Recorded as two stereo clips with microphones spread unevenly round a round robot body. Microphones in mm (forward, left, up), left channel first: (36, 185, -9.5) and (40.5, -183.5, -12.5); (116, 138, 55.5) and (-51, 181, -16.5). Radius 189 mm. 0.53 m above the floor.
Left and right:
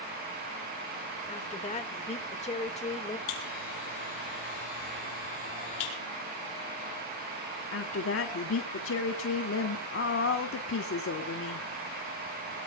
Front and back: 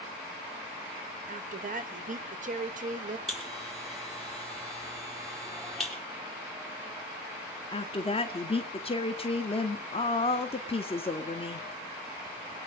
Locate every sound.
1.3 s a woman speaking: 165° left, 1.6 m
3.3 s a buzzer: 75° left, 5.5 m
7.7 s a woman speaking: 60° left, 1.3 m